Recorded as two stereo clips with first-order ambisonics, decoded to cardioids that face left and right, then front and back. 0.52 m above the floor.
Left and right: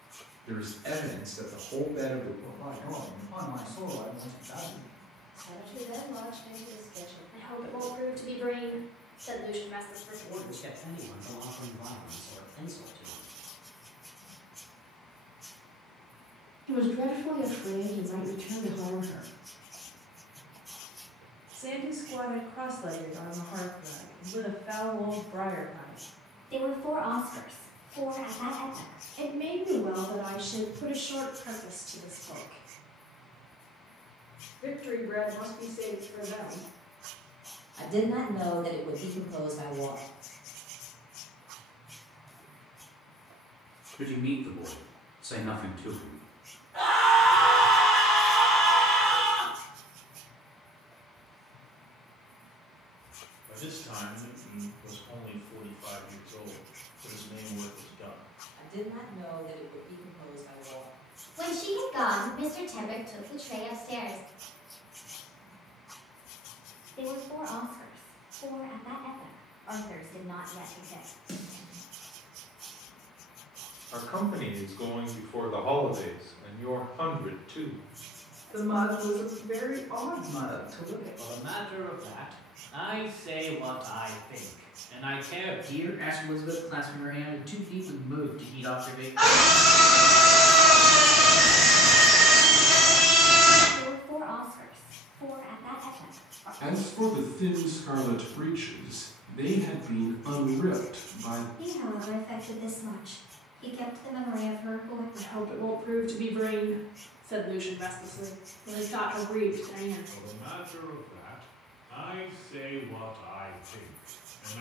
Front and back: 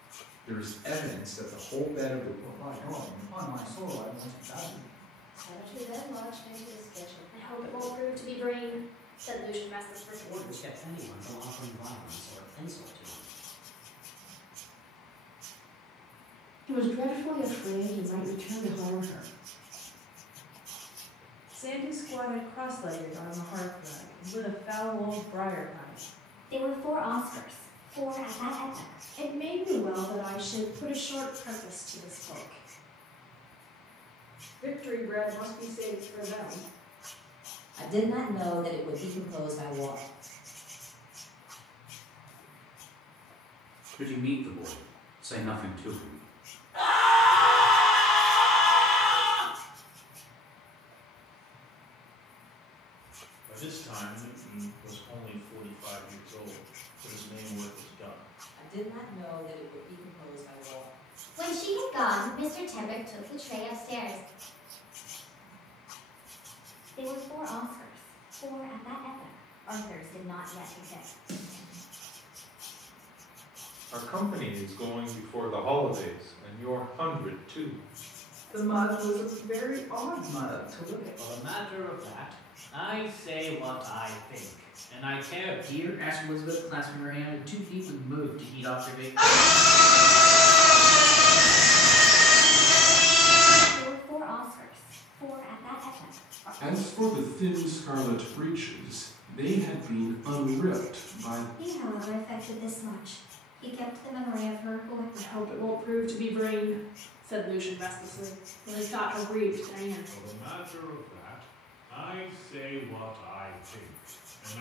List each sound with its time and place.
0.5 s a man speaking: 45° right, 1.5 m
2.4 s a man speaking: 80° left, 1.0 m
5.3 s a woman speaking: 30° right, 1.7 m
7.3 s a woman speaking: 10° left, 1.5 m
10.1 s a man speaking: 10° left, 1.7 m
16.7 s a woman speaking: 10° left, 1.5 m
21.6 s a woman speaking: 5° left, 1.5 m
26.5 s a woman speaking: 25° left, 1.8 m
29.2 s a woman speaking: 85° right, 0.8 m
34.6 s a woman speaking: 75° left, 0.8 m
37.8 s a woman speaking: 45° right, 1.0 m
44.0 s a man speaking: 120° left, 1.5 m
46.7 s a scream: 15° right, 1.6 m
53.5 s a man speaking: 55° left, 0.9 m
58.5 s a woman speaking: 45° right, 1.3 m
61.4 s a woman speaking: 25° left, 1.4 m
67.0 s a woman speaking: 20° left, 1.2 m
71.3 s a snare drum: 155° right, 0.7 m
73.9 s a man speaking: 135° left, 1.1 m
78.5 s a woman speaking: 60° right, 1.3 m
81.2 s a man speaking: 75° right, 0.8 m
85.7 s a man speaking: 25° left, 1.8 m
89.2 s a scream: 15° left, 1.7 m
93.8 s a woman speaking: 95° right, 1.3 m
96.6 s a man speaking: 125° right, 1.3 m
101.6 s a woman speaking: 20° left, 1.8 m
105.1 s a woman speaking: 135° right, 1.2 m
110.1 s a man speaking: 40° right, 1.5 m